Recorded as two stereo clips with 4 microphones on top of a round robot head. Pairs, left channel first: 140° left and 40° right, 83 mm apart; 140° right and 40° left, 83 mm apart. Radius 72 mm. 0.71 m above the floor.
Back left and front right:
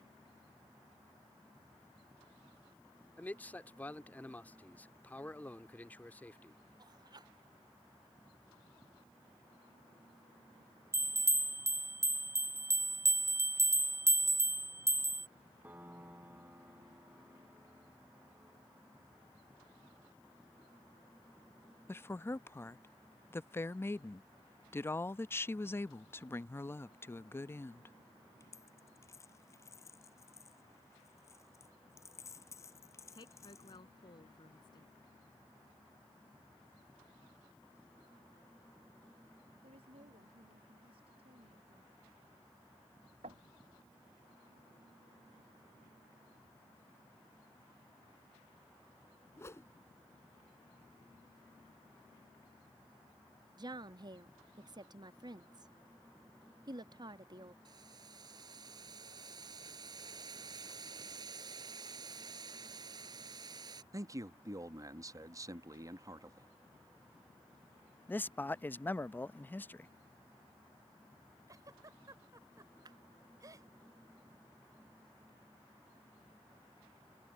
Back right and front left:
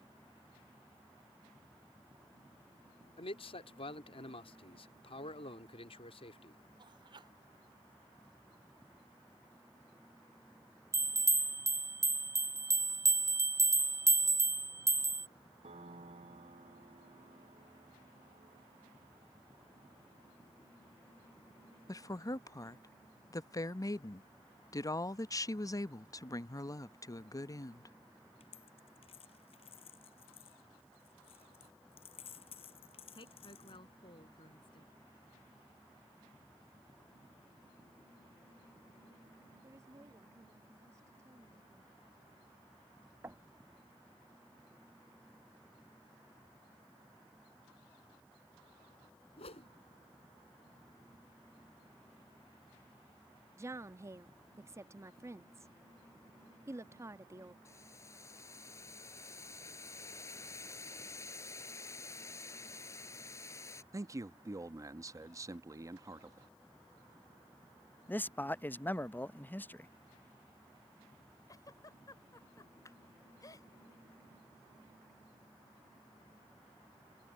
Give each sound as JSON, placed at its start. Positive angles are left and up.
{"t": 3.2, "sound": "a man speaking", "azimuth_deg": -145}
{"t": 6.8, "sound": "a man speaking", "azimuth_deg": 5}
{"t": 10.9, "sound": "a bell", "azimuth_deg": 0}
{"t": 15.6, "sound": "a piano", "azimuth_deg": 35}
{"t": 21.9, "sound": "a woman speaking", "azimuth_deg": -165}
{"t": 28.4, "sound": "a dropped coin", "azimuth_deg": -160}
{"t": 33.1, "sound": "a woman speaking", "azimuth_deg": -175}
{"t": 39.6, "sound": "a woman speaking", "azimuth_deg": -20}
{"t": 43.2, "sound": "knocking", "azimuth_deg": -25}
{"t": 49.4, "sound": "a whoosh", "azimuth_deg": -155}
{"t": 53.6, "sound": "a woman speaking", "azimuth_deg": -15}
{"t": 57.6, "sound": "boiling", "azimuth_deg": -85}
{"t": 63.9, "sound": "a man speaking", "azimuth_deg": 0}
{"t": 68.1, "sound": "a man speaking", "azimuth_deg": 180}
{"t": 71.5, "sound": "a giggle", "azimuth_deg": -90}
{"t": 72.8, "sound": "a clap", "azimuth_deg": -85}